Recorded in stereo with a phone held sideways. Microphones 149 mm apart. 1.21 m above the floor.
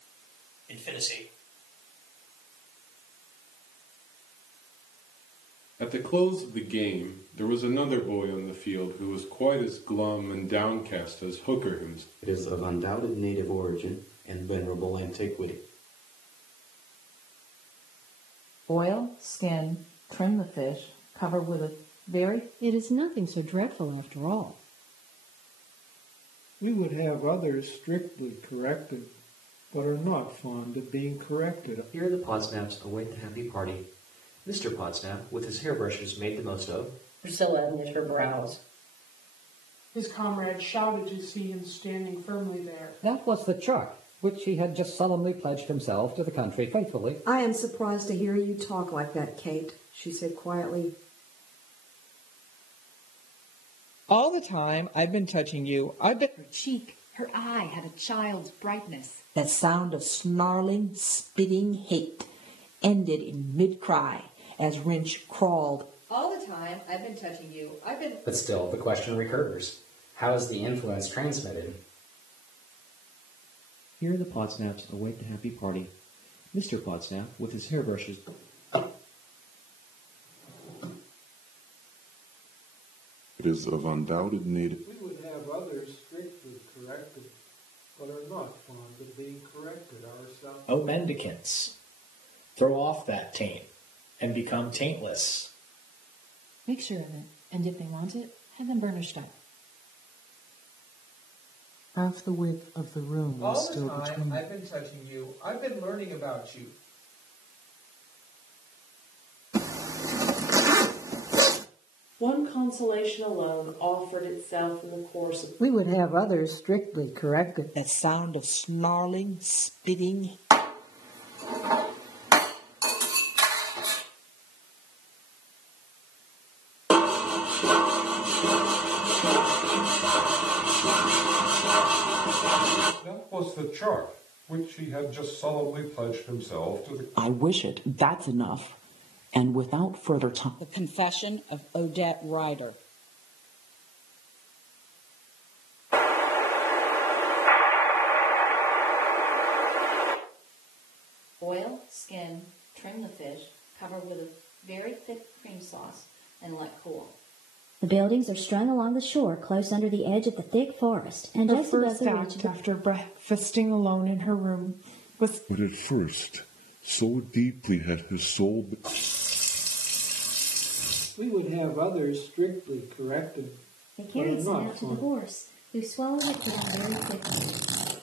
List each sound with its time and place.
0.7 s a man speaking: 70° left (ahead or behind), 5.5 m
5.8 s a man speaking: 80° left, 2.5 m
12.2 s a man speaking: 45° left (ahead or behind), 3 m
18.7 s a woman speaking: 30° left (ahead or behind), 1.2 m
22.6 s a woman speaking: 45° right (ahead or behind), 0.7 m
26.6 s a man speaking: 75° left (ahead or behind), 1.7 m
31.9 s a man speaking: 15° left (ahead or behind), 4.5 m
37.2 s a woman speaking: 75° right (ahead or behind), 2 m
40.0 s a woman speaking: 30° left (ahead or behind), 5.5 m
43.0 s a man speaking: 45° right (ahead or behind), 0.9 m
47.3 s a woman speaking: 15° left (ahead or behind), 1.8 m
54.1 s a woman speaking: 55° left (ahead or behind), 0.5 m
56.4 s a woman speaking: 80° left, 1.4 m
59.4 s a woman speaking: 40° right (ahead or behind), 0.8 m
66.1 s a woman speaking: 70° left (ahead or behind), 3.5 m
68.3 s a man speaking: 25° left (ahead or behind), 4.5 m
74.0 s a man speaking: 60° left (ahead or behind), 1.0 m
78.3 s a drawer: 30° left (ahead or behind), 2.5 m
83.4 s a man speaking: 55° right (ahead or behind), 1.0 m
84.8 s a man speaking: 35° left (ahead or behind), 5.5 m
90.7 s a man speaking: 60° left (ahead or behind), 2 m
96.7 s a woman speaking: 55° right (ahead or behind), 1.7 m
102.0 s a woman speaking: 25° left (ahead or behind), 0.9 m
103.4 s a woman speaking: 25° left (ahead or behind), 6 m
109.5 s a zipper: 20° right (ahead or behind), 0.7 m
112.2 s a woman speaking: 55° left (ahead or behind), 4 m
115.6 s a man speaking: 25° left (ahead or behind), 1.1 m
117.8 s a woman speaking: 50° left (ahead or behind), 0.6 m
120.5 s dishes clattering: 25° right (ahead or behind), 1.6 m
126.9 s dishes clattering: 10° right (ahead or behind), 1.4 m
133.0 s a man speaking: 10° left (ahead or behind), 5.5 m
137.2 s a woman speaking: 45° right (ahead or behind), 1.0 m
140.6 s a woman speaking: 45° left (ahead or behind), 0.7 m
145.9 s an explosion: 15° left (ahead or behind), 1.8 m
151.4 s a woman speaking: 60° left (ahead or behind), 4.5 m
157.8 s a woman speaking: 35° right (ahead or behind), 0.9 m
161.5 s a woman speaking: 50° right (ahead or behind), 1.4 m
165.5 s a man speaking: 75° left (ahead or behind), 0.7 m
168.8 s a running tap: 10° left (ahead or behind), 3 m
171.2 s a man speaking: 50° right (ahead or behind), 3 m
174.0 s a woman speaking: 60° left (ahead or behind), 1.7 m
176.2 s tearing paper: 20° right (ahead or behind), 2.5 m